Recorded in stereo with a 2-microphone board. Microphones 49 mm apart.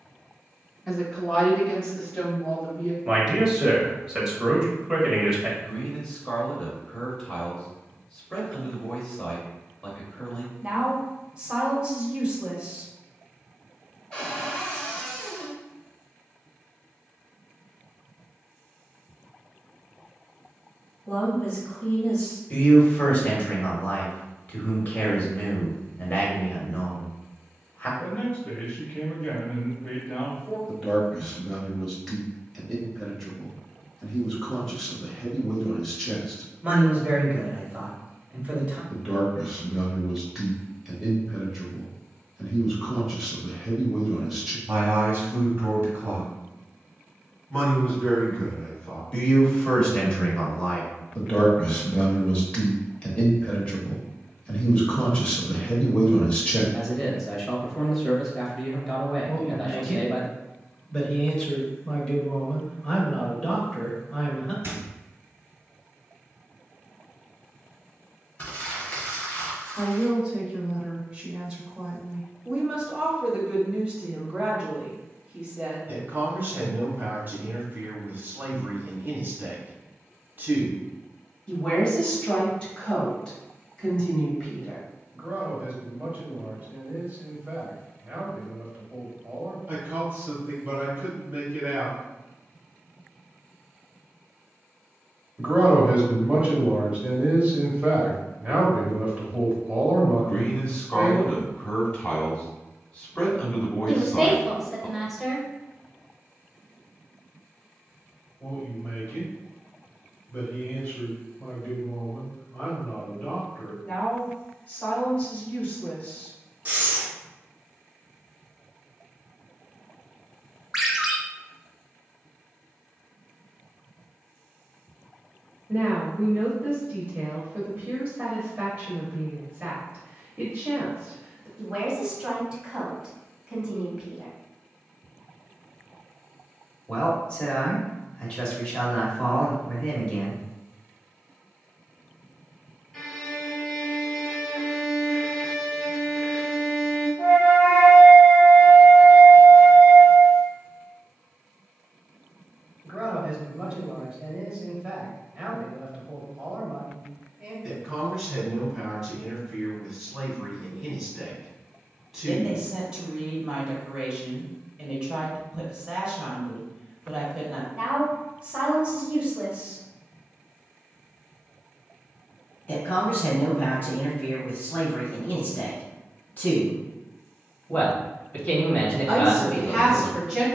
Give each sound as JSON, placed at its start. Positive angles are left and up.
{"t": 0.9, "sound": "a woman speaking", "side_deg": 0, "distance_m": 1.1}
{"t": 3.0, "sound": "a man speaking", "side_deg": -10, "distance_m": 1.1}
{"t": 5.6, "sound": "a man speaking", "side_deg": 15, "distance_m": 0.9}
{"t": 10.6, "sound": "a woman speaking", "side_deg": -25, "distance_m": 1.0}
{"t": 14.1, "sound": "a cupboard door", "side_deg": 15, "distance_m": 1.2}
{"t": 21.1, "sound": "a woman speaking", "side_deg": 35, "distance_m": 1.6}
{"t": 22.5, "sound": "a man speaking", "side_deg": 35, "distance_m": 1.1}
{"t": 28.0, "sound": "a man speaking", "side_deg": 20, "distance_m": 1.2}
{"t": 30.7, "sound": "a man speaking", "side_deg": 5, "distance_m": 1.3}
{"t": 36.6, "sound": "a man speaking", "side_deg": -30, "distance_m": 1.5}
{"t": 38.9, "sound": "a man speaking", "side_deg": -5, "distance_m": 1.3}
{"t": 44.7, "sound": "a man speaking", "side_deg": -40, "distance_m": 1.3}
{"t": 47.5, "sound": "a man speaking", "side_deg": 25, "distance_m": 1.9}
{"t": 49.1, "sound": "a man speaking", "side_deg": 20, "distance_m": 0.9}
{"t": 51.1, "sound": "a man speaking", "side_deg": 25, "distance_m": 1.0}
{"t": 56.7, "sound": "a man speaking", "side_deg": 0, "distance_m": 1.1}
{"t": 59.3, "sound": "a man speaking", "side_deg": 20, "distance_m": 1.1}
{"t": 64.6, "sound": "a squeak", "side_deg": -55, "distance_m": 1.1}
{"t": 68.4, "sound": "crumpling", "side_deg": 30, "distance_m": 1.5}
{"t": 69.8, "sound": "a woman speaking", "side_deg": -20, "distance_m": 0.8}
{"t": 72.5, "sound": "a woman speaking", "side_deg": -20, "distance_m": 1.8}
{"t": 75.9, "sound": "a man speaking", "side_deg": -40, "distance_m": 1.2}
{"t": 81.5, "sound": "a woman speaking", "side_deg": 20, "distance_m": 1.5}
{"t": 85.1, "sound": "a man speaking", "side_deg": -35, "distance_m": 1.4}
{"t": 89.7, "sound": "a man speaking", "side_deg": -30, "distance_m": 1.7}
{"t": 95.4, "sound": "a man speaking", "side_deg": -25, "distance_m": 1.3}
{"t": 100.2, "sound": "a man speaking", "side_deg": 25, "distance_m": 1.1}
{"t": 103.9, "sound": "a woman speaking", "side_deg": -5, "distance_m": 1.0}
{"t": 108.4, "sound": "a man speaking", "side_deg": 25, "distance_m": 1.4}
{"t": 113.8, "sound": "a woman speaking", "side_deg": 30, "distance_m": 1.6}
{"t": 116.7, "sound": "breathing", "side_deg": -30, "distance_m": 1.6}
{"t": 120.7, "sound": "a ringtone", "side_deg": -10, "distance_m": 0.8}
{"t": 125.7, "sound": "a woman speaking", "side_deg": -30, "distance_m": 1.0}
{"t": 131.6, "sound": "a woman speaking", "side_deg": -15, "distance_m": 1.4}
{"t": 136.9, "sound": "a man speaking", "side_deg": 20, "distance_m": 1.1}
{"t": 142.9, "sound": "a violin", "side_deg": 10, "distance_m": 1.1}
{"t": 147.2, "sound": "a flute", "side_deg": -30, "distance_m": 1.7}
{"t": 152.8, "sound": "a man speaking", "side_deg": -20, "distance_m": 1.2}
{"t": 157.6, "sound": "a man speaking", "side_deg": -5, "distance_m": 1.9}
{"t": 162.3, "sound": "a woman speaking", "side_deg": -20, "distance_m": 1.2}
{"t": 167.7, "sound": "a woman speaking", "side_deg": -25, "distance_m": 1.4}
{"t": 172.7, "sound": "a man speaking", "side_deg": 35, "distance_m": 1.8}
{"t": 177.7, "sound": "a man speaking", "side_deg": 30, "distance_m": 1.9}
{"t": 179.1, "sound": "a woman speaking", "side_deg": -5, "distance_m": 1.5}